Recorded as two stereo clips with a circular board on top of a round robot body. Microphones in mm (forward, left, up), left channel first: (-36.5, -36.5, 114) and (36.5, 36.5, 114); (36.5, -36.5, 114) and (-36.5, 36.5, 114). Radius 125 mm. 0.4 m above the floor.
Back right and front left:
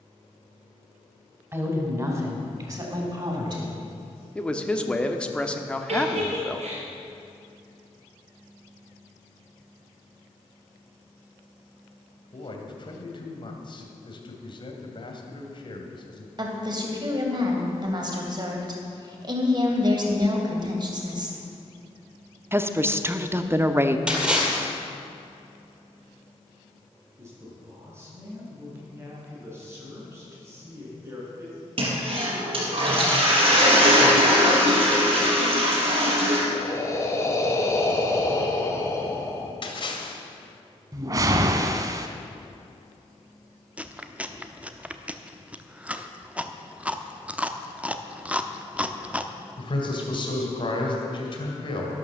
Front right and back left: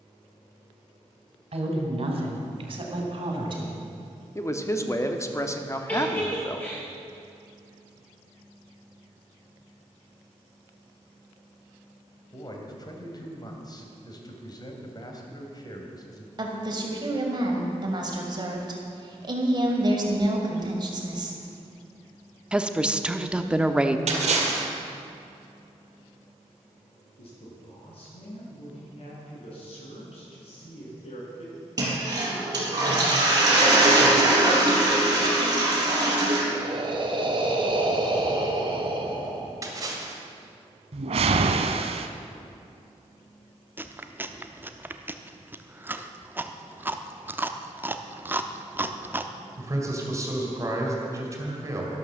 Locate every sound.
1.5 s a woman speaking: 110° left, 3 m; by 3.9 s 90° left, 3.5 m
4.3 s a man speaking: 65° right, 1.3 m
5.9 s a giggle: 30° left, 3.5 m
12.3 s a man speaking: 95° right, 2.5 m
16.4 s a woman speaking: 90° left, 3 m
22.5 s a woman speaking: 65° left, 0.9 m
24.1 s a splash: 125° left, 2 m
27.2 s a man speaking: 20° right, 6 m
31.8 s a toilet flushing: 80° left, 3.5 m
36.5 s breathing: 170° left, 2 m
39.6 s a splash: 170° right, 2 m
40.9 s a whoosh: 105° left, 0.6 m
43.8 s chewing: 100° left, 1.0 m
49.6 s a man speaking: 165° right, 3 m